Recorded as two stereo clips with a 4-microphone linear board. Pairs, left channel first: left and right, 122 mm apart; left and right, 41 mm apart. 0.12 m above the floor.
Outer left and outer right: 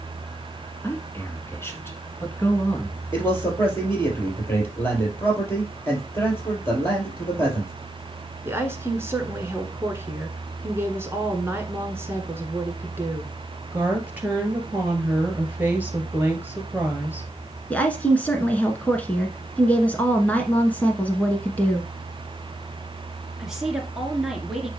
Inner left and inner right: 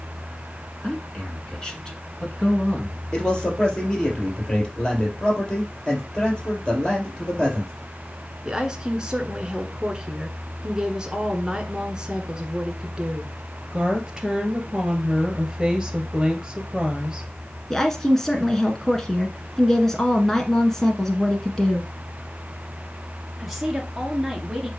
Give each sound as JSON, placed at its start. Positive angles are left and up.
{"t": 0.8, "sound": "a man speaking", "side_deg": 20, "distance_m": 1.7}
{"t": 3.1, "sound": "a man speaking", "side_deg": 20, "distance_m": 3.5}
{"t": 8.4, "sound": "a woman speaking", "side_deg": -20, "distance_m": 1.4}
{"t": 13.7, "sound": "a woman speaking", "side_deg": -15, "distance_m": 1.9}
{"t": 17.7, "sound": "a woman speaking", "side_deg": 10, "distance_m": 1.1}
{"t": 23.4, "sound": "a woman speaking", "side_deg": -5, "distance_m": 1.6}